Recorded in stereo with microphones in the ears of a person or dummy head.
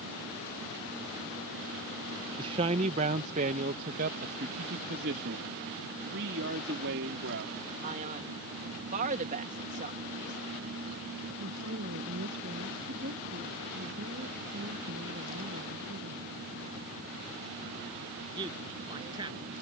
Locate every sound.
2.4 s a man speaking: 30° right (ahead or behind); by 7.6 s 65° right (ahead or behind)
7.8 s a man speaking: 40° right (ahead or behind)
11.4 s a woman speaking: 65° right (ahead or behind)
18.4 s a man speaking: 25° right (ahead or behind)